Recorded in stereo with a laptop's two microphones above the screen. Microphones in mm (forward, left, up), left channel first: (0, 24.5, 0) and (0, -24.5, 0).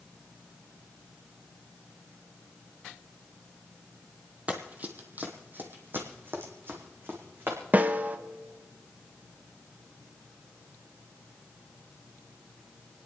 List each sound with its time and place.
4.5 s running footsteps: 30° right (ahead or behind), 1.2 m; by 7.6 s 55° right (ahead or behind), 3 m
7.7 s a snare drum: 35° right (ahead or behind), 0.9 m